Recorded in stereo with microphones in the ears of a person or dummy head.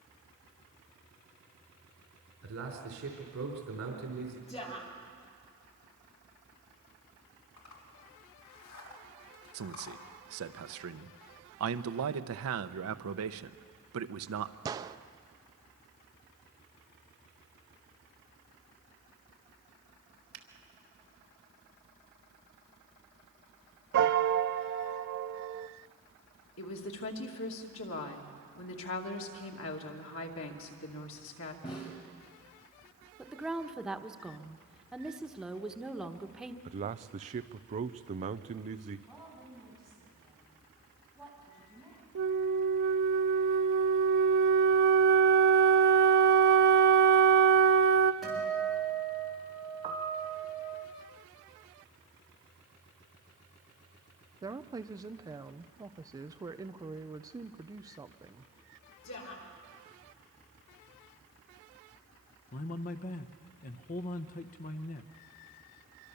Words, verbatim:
At last the ship approached the mountain with... Ja! 宋子, said Pastrini, I am delighted to have your approbation, but it was not... It was the twenty-first of July when the travellers came out on the high banks of the North Saskatchewan. But the ground for that was gone, and Missus Lowe was no longer painted. At last the ship approached the mountain Lizzie. There are places in town, offices, where inquiry would soon produce something. I'm on my back and hold on tight to my neck.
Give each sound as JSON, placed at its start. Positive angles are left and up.
{"t": 2.4, "sound": "a man speaking", "side_deg": -85, "distance_m": 4.0}
{"t": 4.5, "sound": "a woman speaking", "side_deg": 25, "distance_m": 4.0}
{"t": 7.6, "sound": "a zipper", "side_deg": 85, "distance_m": 4.0}
{"t": 9.5, "sound": "a man speaking", "side_deg": -80, "distance_m": 0.9}
{"t": 14.7, "sound": "a gunshot", "side_deg": -20, "distance_m": 0.6}
{"t": 20.3, "sound": "a finger snap", "side_deg": -90, "distance_m": 2.0}
{"t": 23.9, "sound": "a piano", "side_deg": -55, "distance_m": 0.6}
{"t": 26.6, "sound": "a woman speaking", "side_deg": 65, "distance_m": 2.5}
{"t": 31.6, "sound": "a snare drum", "side_deg": 30, "distance_m": 3.0}
{"t": 33.2, "sound": "a woman speaking", "side_deg": -5, "distance_m": 1.1}
{"t": 36.6, "sound": "a man speaking", "side_deg": -35, "distance_m": 0.7}
{"t": 39.1, "sound": "a woman speaking", "side_deg": 0, "distance_m": 8.0}
{"t": 42.1, "sound": "a flute", "side_deg": -55, "distance_m": 0.8}
{"t": 48.2, "sound": "a guitar", "side_deg": 0, "distance_m": 5.0}
{"t": 49.8, "sound": "a piano", "side_deg": -30, "distance_m": 1.3}
{"t": 54.4, "sound": "a woman speaking", "side_deg": -15, "distance_m": 0.7}
{"t": 59.0, "sound": "a woman speaking", "side_deg": 85, "distance_m": 5.5}
{"t": 62.5, "sound": "a man speaking", "side_deg": 40, "distance_m": 0.8}